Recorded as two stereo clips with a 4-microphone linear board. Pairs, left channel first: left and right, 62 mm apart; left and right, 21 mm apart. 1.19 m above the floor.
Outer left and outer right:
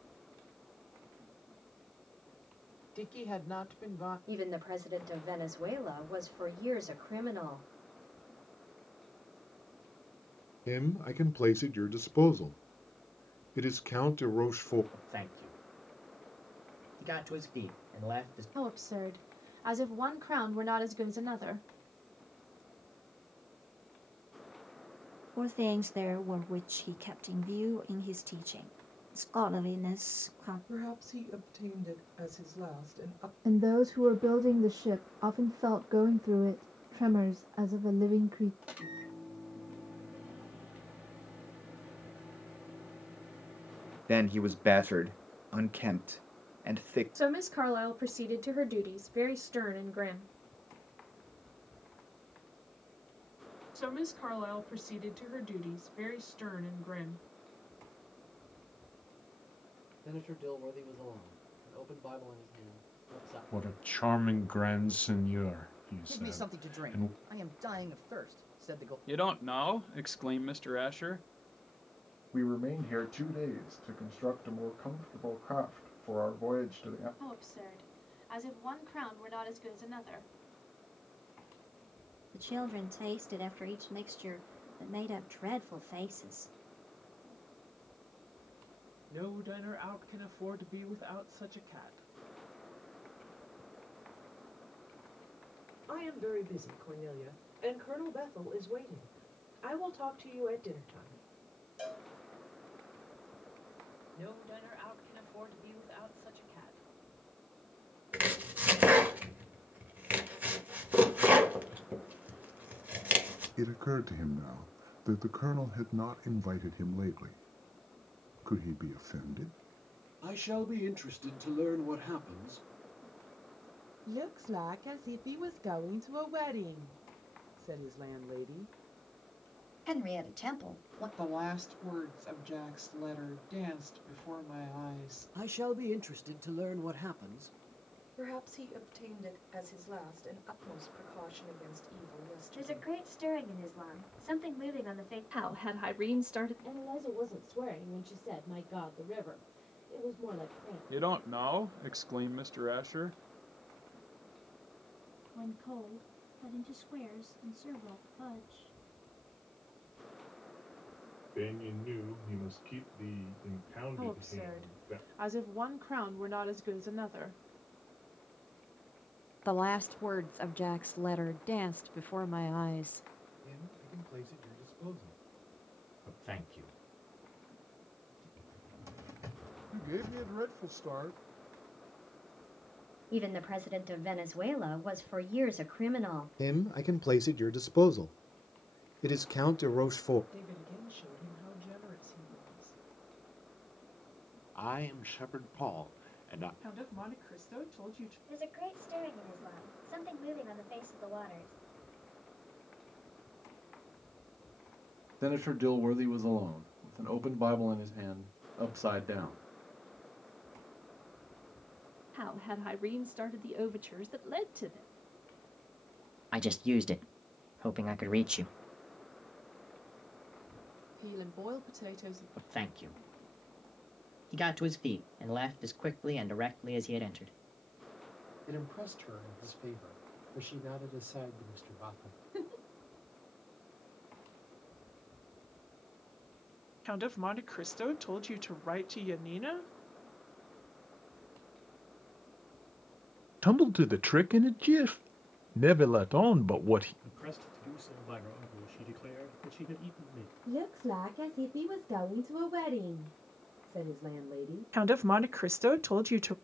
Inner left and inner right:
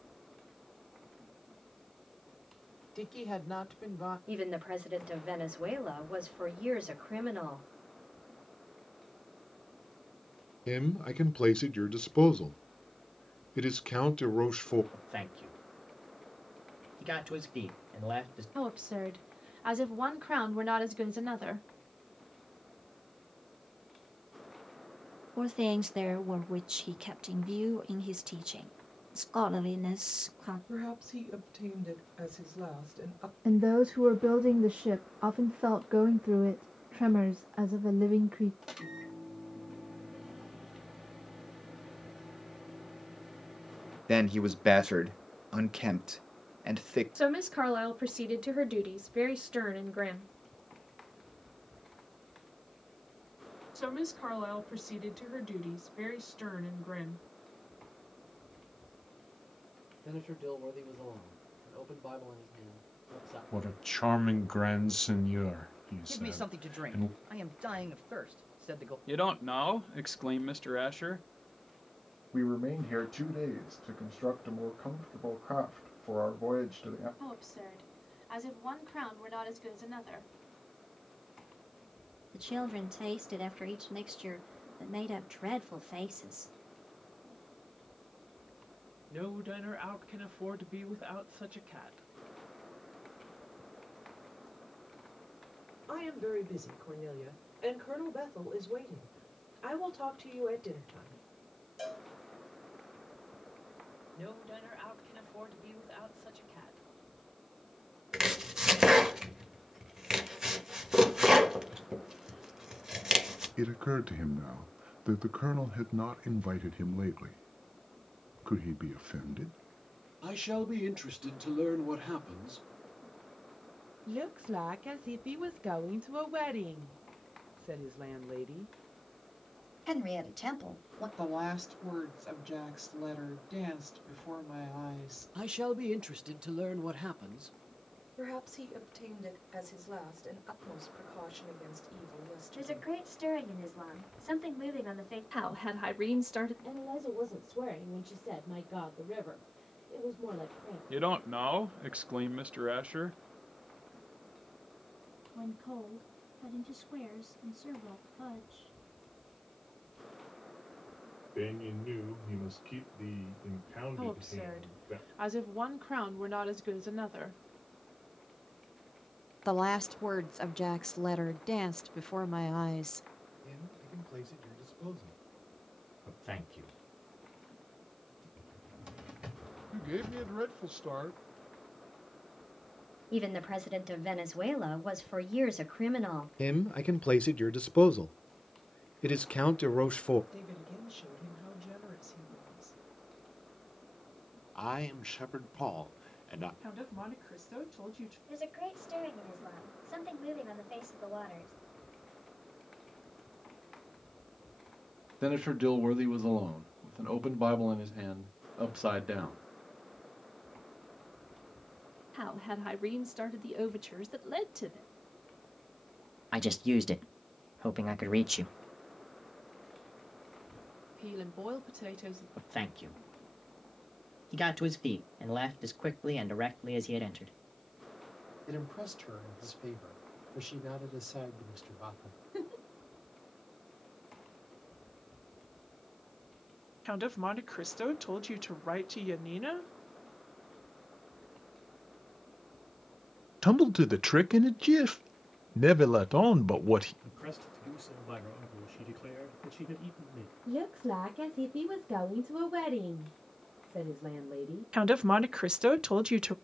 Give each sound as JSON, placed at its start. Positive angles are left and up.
{"t": 3.0, "sound": "a woman speaking", "side_deg": 20, "distance_m": 1.6}
{"t": 4.3, "sound": "a woman speaking", "side_deg": -90, "distance_m": 2.0}
{"t": 10.7, "sound": "a man speaking", "side_deg": 40, "distance_m": 0.9}
{"t": 14.9, "sound": "a man speaking", "side_deg": -55, "distance_m": 2.0}
{"t": 18.6, "sound": "a woman speaking", "side_deg": -70, "distance_m": 1.6}
{"t": 25.4, "sound": "a woman speaking", "side_deg": -40, "distance_m": 0.9}
{"t": 30.7, "sound": "a woman speaking", "side_deg": -60, "distance_m": 2.5}
{"t": 33.5, "sound": "a woman speaking", "side_deg": -80, "distance_m": 0.8}
{"t": 38.6, "sound": "a microwave", "side_deg": -25, "distance_m": 1.8}
{"t": 44.1, "sound": "a man speaking", "side_deg": -30, "distance_m": 0.9}
{"t": 47.1, "sound": "a woman speaking", "side_deg": -50, "distance_m": 2.0}
{"t": 53.8, "sound": "a woman speaking", "side_deg": -5, "distance_m": 4.5}
{"t": 60.0, "sound": "a man speaking", "side_deg": 0, "distance_m": 4.5}
{"t": 63.5, "sound": "a man speaking", "side_deg": 20, "distance_m": 1.3}
{"t": 66.1, "sound": "a man speaking", "side_deg": -70, "distance_m": 1.1}
{"t": 69.1, "sound": "a man speaking", "side_deg": 5, "distance_m": 0.9}
{"t": 72.3, "sound": "a man speaking", "side_deg": 0, "distance_m": 2.0}
{"t": 77.2, "sound": "a woman speaking", "side_deg": 0, "distance_m": 3.0}
{"t": 82.3, "sound": "a woman speaking", "side_deg": -40, "distance_m": 1.9}
{"t": 89.1, "sound": "a woman speaking", "side_deg": -75, "distance_m": 1.8}
{"t": 95.9, "sound": "a woman speaking", "side_deg": -25, "distance_m": 5.5}
{"t": 101.8, "sound": "a cowbell", "side_deg": -15, "distance_m": 5.5}
{"t": 104.2, "sound": "a woman speaking", "side_deg": -35, "distance_m": 4.5}
{"t": 108.1, "sound": "chopping", "side_deg": -25, "distance_m": 1.2}
{"t": 113.6, "sound": "a man speaking", "side_deg": -65, "distance_m": 0.8}
{"t": 120.2, "sound": "a man speaking", "side_deg": -40, "distance_m": 3.0}
{"t": 124.1, "sound": "a woman speaking", "side_deg": -75, "distance_m": 1.0}
{"t": 129.9, "sound": "a woman speaking", "side_deg": 0, "distance_m": 2.5}
{"t": 131.2, "sound": "a woman speaking", "side_deg": -10, "distance_m": 5.5}
{"t": 135.3, "sound": "a man speaking", "side_deg": -45, "distance_m": 0.9}
{"t": 138.2, "sound": "a woman speaking", "side_deg": -15, "distance_m": 5.5}
{"t": 142.6, "sound": "a woman speaking", "side_deg": -10, "distance_m": 5.0}
{"t": 145.3, "sound": "a woman speaking", "side_deg": -20, "distance_m": 1.8}
{"t": 146.6, "sound": "a woman speaking", "side_deg": 0, "distance_m": 4.0}
{"t": 150.9, "sound": "a man speaking", "side_deg": -85, "distance_m": 0.6}
{"t": 155.3, "sound": "a woman speaking", "side_deg": -10, "distance_m": 6.0}
{"t": 161.3, "sound": "a man speaking", "side_deg": -20, "distance_m": 3.5}
{"t": 164.0, "sound": "a woman speaking", "side_deg": -45, "distance_m": 1.5}
{"t": 169.4, "sound": "a woman speaking", "side_deg": 25, "distance_m": 0.5}
{"t": 173.4, "sound": "a man speaking", "side_deg": -30, "distance_m": 5.0}
{"t": 176.1, "sound": "a man speaking", "side_deg": 0, "distance_m": 3.0}
{"t": 178.4, "sound": "a cupboard door", "side_deg": -55, "distance_m": 2.5}
{"t": 179.7, "sound": "a man speaking", "side_deg": -55, "distance_m": 0.9}
{"t": 183.1, "sound": "a woman speaking", "side_deg": -30, "distance_m": 1.7}
{"t": 186.4, "sound": "a man speaking", "side_deg": 75, "distance_m": 0.7}
{"t": 190.3, "sound": "a woman speaking", "side_deg": -25, "distance_m": 6.0}
{"t": 194.6, "sound": "a man speaking", "side_deg": 30, "distance_m": 1.0}
{"t": 196.6, "sound": "a woman speaking", "side_deg": 5, "distance_m": 2.5}
{"t": 198.3, "sound": "a woman speaking", "side_deg": -30, "distance_m": 6.0}
{"t": 205.2, "sound": "a man speaking", "side_deg": -50, "distance_m": 1.8}
{"t": 212.1, "sound": "a woman speaking", "side_deg": -25, "distance_m": 1.3}
{"t": 216.3, "sound": "a man speaking", "side_deg": -15, "distance_m": 0.9}
{"t": 221.0, "sound": "a woman speaking", "side_deg": -80, "distance_m": 1.8}
{"t": 222.4, "sound": "a man speaking", "side_deg": -10, "distance_m": 1.4}
{"t": 228.5, "sound": "a man speaking", "side_deg": -30, "distance_m": 3.5}
{"t": 232.3, "sound": "a giggle", "side_deg": -15, "distance_m": 1.0}
{"t": 236.8, "sound": "a woman speaking", "side_deg": 5, "distance_m": 0.9}
{"t": 243.4, "sound": "a man speaking", "side_deg": -30, "distance_m": 0.5}
{"t": 247.0, "sound": "a man speaking", "side_deg": -5, "distance_m": 4.5}
{"t": 250.5, "sound": "a woman speaking", "side_deg": -60, "distance_m": 1.9}
{"t": 254.7, "sound": "a woman speaking", "side_deg": -45, "distance_m": 0.7}